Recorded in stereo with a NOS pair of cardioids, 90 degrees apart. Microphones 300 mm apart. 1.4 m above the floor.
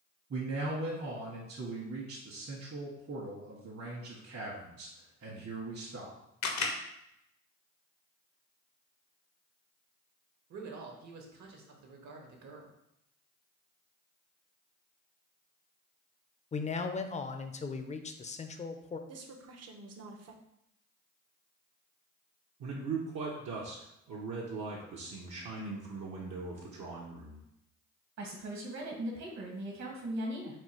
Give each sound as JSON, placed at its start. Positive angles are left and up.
{"t": 0.3, "sound": "a man speaking", "azimuth_deg": -50, "distance_m": 1.2}
{"t": 6.4, "sound": "a camera shutter", "azimuth_deg": 65, "distance_m": 0.8}
{"t": 10.5, "sound": "a man speaking", "azimuth_deg": -65, "distance_m": 1.2}
{"t": 16.5, "sound": "a man speaking", "azimuth_deg": 25, "distance_m": 0.5}
{"t": 19.1, "sound": "a woman speaking", "azimuth_deg": -60, "distance_m": 0.8}
{"t": 22.6, "sound": "a man speaking", "azimuth_deg": -65, "distance_m": 0.9}
{"t": 28.2, "sound": "a woman speaking", "azimuth_deg": -65, "distance_m": 1.6}